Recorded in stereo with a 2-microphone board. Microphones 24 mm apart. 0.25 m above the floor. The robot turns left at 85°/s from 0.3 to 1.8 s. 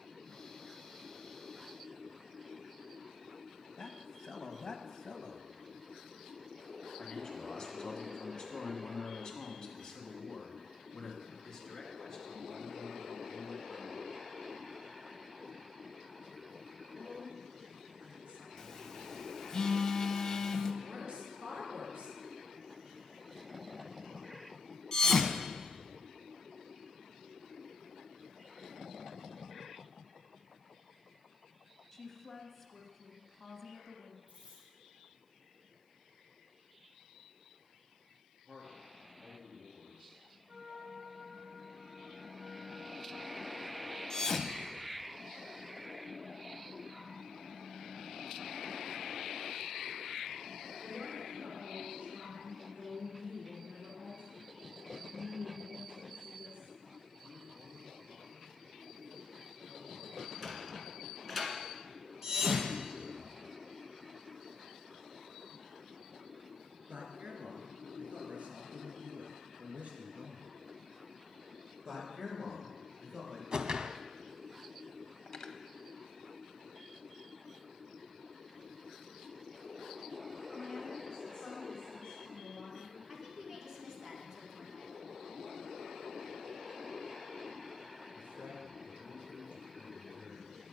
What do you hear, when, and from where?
3.8 s a man speaking: 35° left (ahead or behind), 1.3 m
7.0 s a man speaking: 40° left (ahead or behind), 1.8 m
11.3 s a man speaking: 30° left (ahead or behind), 2.5 m
16.9 s a woman speaking: 50° right (ahead or behind), 3.5 m
18.6 s a phone buzzing: 30° left (ahead or behind), 0.9 m
20.8 s a woman speaking: 45° right (ahead or behind), 4 m
24.9 s a thud: 25° left (ahead or behind), 0.9 m
31.9 s a woman speaking: 10° left (ahead or behind), 1.5 m
34.3 s a dropped coin: 60° right (ahead or behind), 5.5 m
38.5 s a man speaking: 30° right (ahead or behind), 5 m
40.5 s a trumpet: 45° right (ahead or behind), 3 m
44.1 s a thud: 20° left (ahead or behind), 0.7 m
50.8 s a woman speaking: 50° right (ahead or behind), 3.5 m
57.1 s a man speaking: 25° right (ahead or behind), 5 m
60.2 s a sliding door: 5° left (ahead or behind), 1.7 m
62.2 s a thud: 15° right (ahead or behind), 2 m
66.9 s a man speaking: 65° right (ahead or behind), 3.5 m
71.8 s a man speaking: centre (ahead or behind), 5 m
73.5 s a whoosh: 45° right (ahead or behind), 0.6 m
75.3 s cutlery clinking: 30° left (ahead or behind), 0.7 m
80.5 s a woman speaking: 40° left (ahead or behind), 2 m
83.1 s a woman speaking: 15° right (ahead or behind), 2.5 m
88.2 s a man speaking: 55° right (ahead or behind), 3.5 m